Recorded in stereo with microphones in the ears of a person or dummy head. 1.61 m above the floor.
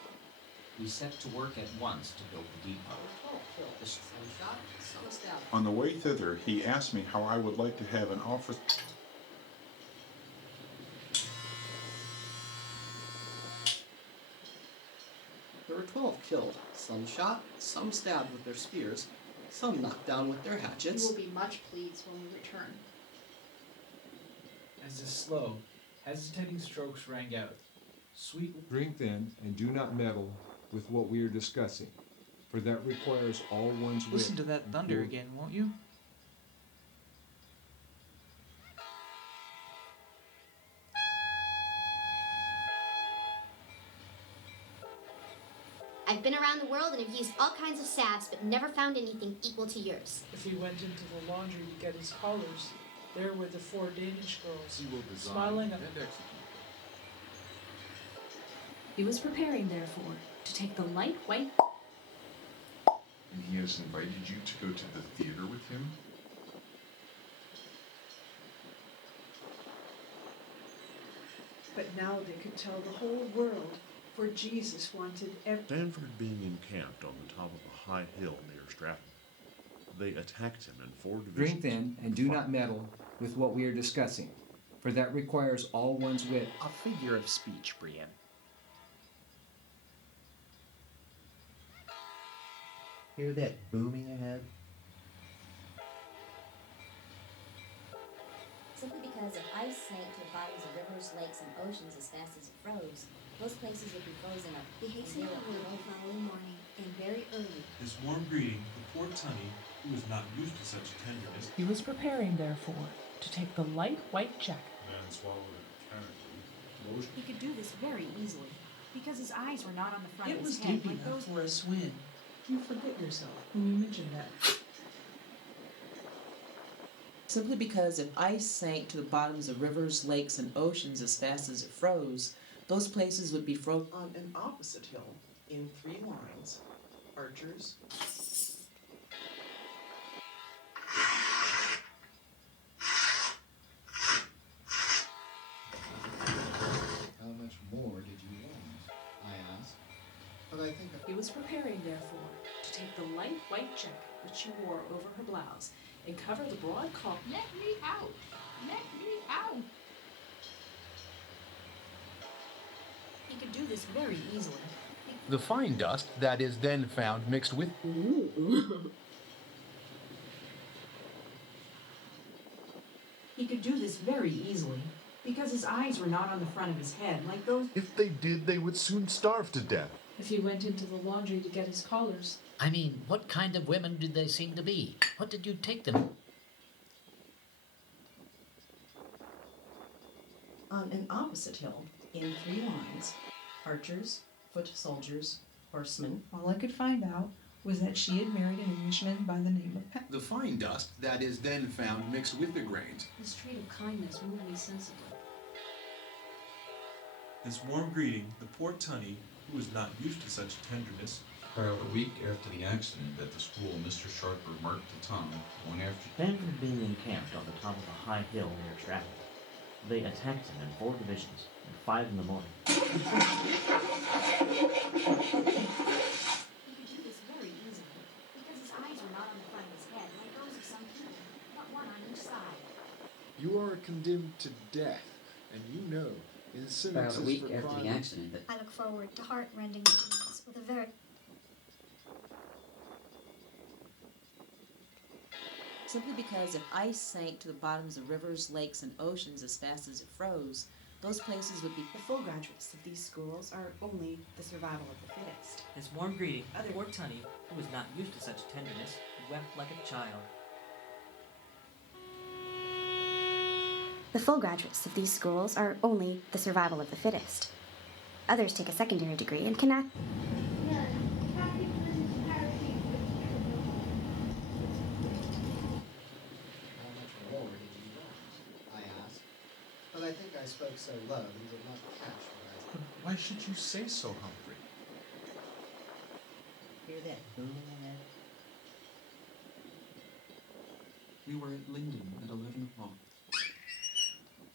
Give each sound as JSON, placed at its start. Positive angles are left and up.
{"t": 0.8, "sound": "a man speaking", "side_deg": 25, "distance_m": 3.0}
{"t": 3.0, "sound": "a man speaking", "side_deg": 55, "distance_m": 3.0}
{"t": 5.5, "sound": "a man speaking", "side_deg": 30, "distance_m": 1.2}
{"t": 8.7, "sound": "a splash", "side_deg": 30, "distance_m": 3.5}
{"t": 11.1, "sound": "a buzzer", "side_deg": 55, "distance_m": 3.0}
{"t": 15.7, "sound": "a man speaking", "side_deg": -60, "distance_m": 1.4}
{"t": 20.9, "sound": "a woman speaking", "side_deg": 50, "distance_m": 3.5}
{"t": 24.8, "sound": "a man speaking", "side_deg": -30, "distance_m": 2.5}
{"t": 28.7, "sound": "a man speaking", "side_deg": 80, "distance_m": 0.6}
{"t": 34.1, "sound": "a woman speaking", "side_deg": -70, "distance_m": 0.8}
{"t": 40.9, "sound": "a trumpet", "side_deg": 15, "distance_m": 1.0}
{"t": 46.1, "sound": "a woman speaking", "side_deg": -70, "distance_m": 1.2}
{"t": 50.3, "sound": "a woman speaking", "side_deg": -35, "distance_m": 2.5}
{"t": 54.8, "sound": "a man speaking", "side_deg": -25, "distance_m": 1.6}
{"t": 59.0, "sound": "a woman speaking", "side_deg": 55, "distance_m": 1.5}
{"t": 61.6, "sound": "a pop", "side_deg": 25, "distance_m": 0.5}
{"t": 63.3, "sound": "a man speaking", "side_deg": 20, "distance_m": 1.9}
{"t": 65.2, "sound": "a whoosh", "side_deg": 65, "distance_m": 0.8}
{"t": 71.8, "sound": "a woman speaking", "side_deg": 45, "distance_m": 1.9}
{"t": 75.7, "sound": "a man speaking", "side_deg": -65, "distance_m": 0.7}
{"t": 81.4, "sound": "a man speaking", "side_deg": -45, "distance_m": 0.8}
{"t": 86.6, "sound": "a man speaking", "side_deg": -85, "distance_m": 0.8}
{"t": 93.2, "sound": "a man speaking", "side_deg": -15, "distance_m": 1.0}
{"t": 98.8, "sound": "a woman speaking", "side_deg": -45, "distance_m": 2.0}
{"t": 104.8, "sound": "a woman speaking", "side_deg": 50, "distance_m": 1.9}
{"t": 107.8, "sound": "a man speaking", "side_deg": 40, "distance_m": 4.0}
{"t": 111.6, "sound": "a woman speaking", "side_deg": -15, "distance_m": 0.8}
{"t": 114.8, "sound": "a man speaking", "side_deg": 60, "distance_m": 4.0}
{"t": 117.2, "sound": "a woman speaking", "side_deg": -45, "distance_m": 1.6}
{"t": 120.2, "sound": "a woman speaking", "side_deg": 70, "distance_m": 2.5}
{"t": 122.5, "sound": "a woman speaking", "side_deg": -60, "distance_m": 1.6}
{"t": 124.4, "sound": "tape being pulled", "side_deg": 20, "distance_m": 2.5}
{"t": 127.3, "sound": "a woman speaking", "side_deg": -55, "distance_m": 1.2}
{"t": 133.9, "sound": "a woman speaking", "side_deg": 40, "distance_m": 4.0}
{"t": 137.9, "sound": "keys jangling", "side_deg": 70, "distance_m": 3.0}
{"t": 140.8, "sound": "tearing paper", "side_deg": 65, "distance_m": 4.0}
{"t": 147.2, "sound": "a man speaking", "side_deg": 45, "distance_m": 4.0}
{"t": 151.1, "sound": "a woman speaking", "side_deg": 55, "distance_m": 2.0}
{"t": 157.2, "sound": "a woman speaking", "side_deg": 75, "distance_m": 1.0}
{"t": 163.3, "sound": "a woman speaking", "side_deg": 75, "distance_m": 1.0}
{"t": 165.3, "sound": "a man speaking", "side_deg": 0, "distance_m": 0.6}
{"t": 167.8, "sound": "laughter", "side_deg": -30, "distance_m": 0.5}
{"t": 173.4, "sound": "a woman speaking", "side_deg": 30, "distance_m": 3.5}
{"t": 177.8, "sound": "a man speaking", "side_deg": -20, "distance_m": 0.6}
{"t": 180.2, "sound": "a woman speaking", "side_deg": 65, "distance_m": 3.5}
{"t": 182.6, "sound": "a man speaking", "side_deg": 70, "distance_m": 0.9}
{"t": 185.0, "sound": "tapping", "side_deg": 5, "distance_m": 2.5}
{"t": 190.7, "sound": "a woman speaking", "side_deg": 70, "distance_m": 1.9}
{"t": 196.3, "sound": "a woman speaking", "side_deg": 25, "distance_m": 1.9}
{"t": 200.1, "sound": "a man speaking", "side_deg": -55, "distance_m": 1.5}
{"t": 203.2, "sound": "a woman speaking", "side_deg": 60, "distance_m": 3.5}
{"t": 207.4, "sound": "a man speaking", "side_deg": -70, "distance_m": 1.6}
{"t": 211.6, "sound": "a man speaking", "side_deg": 40, "distance_m": 4.5}
{"t": 216.2, "sound": "a man speaking", "side_deg": -10, "distance_m": 1.3}
{"t": 222.7, "sound": "dishes clattering", "side_deg": -30, "distance_m": 2.0}
{"t": 226.7, "sound": "a woman speaking", "side_deg": 55, "distance_m": 2.5}
{"t": 233.4, "sound": "a man speaking", "side_deg": -55, "distance_m": 0.9}
{"t": 236.9, "sound": "a man speaking", "side_deg": 50, "distance_m": 1.3}
{"t": 238.5, "sound": "a woman speaking", "side_deg": 70, "distance_m": 1.5}
{"t": 239.8, "sound": "breaking glass", "side_deg": 55, "distance_m": 3.0}
{"t": 245.9, "sound": "a woman speaking", "side_deg": -75, "distance_m": 0.9}
{"t": 251.9, "sound": "a woman speaking", "side_deg": -45, "distance_m": 1.8}
{"t": 255.8, "sound": "a man speaking", "side_deg": -15, "distance_m": 1.5}
{"t": 261.9, "sound": "a violin", "side_deg": 15, "distance_m": 1.9}
{"t": 264.1, "sound": "a woman speaking", "side_deg": -20, "distance_m": 0.6}
{"t": 269.9, "sound": "a child speaking", "side_deg": 35, "distance_m": 0.6}
{"t": 276.8, "sound": "a man speaking", "side_deg": 50, "distance_m": 3.0}
{"t": 282.7, "sound": "a man speaking", "side_deg": -20, "distance_m": 1.4}
{"t": 286.9, "sound": "a man speaking", "side_deg": -45, "distance_m": 1.4}
{"t": 291.3, "sound": "a man speaking", "side_deg": 0, "distance_m": 2.0}
{"t": 293.3, "sound": "a squeak", "side_deg": 40, "distance_m": 0.9}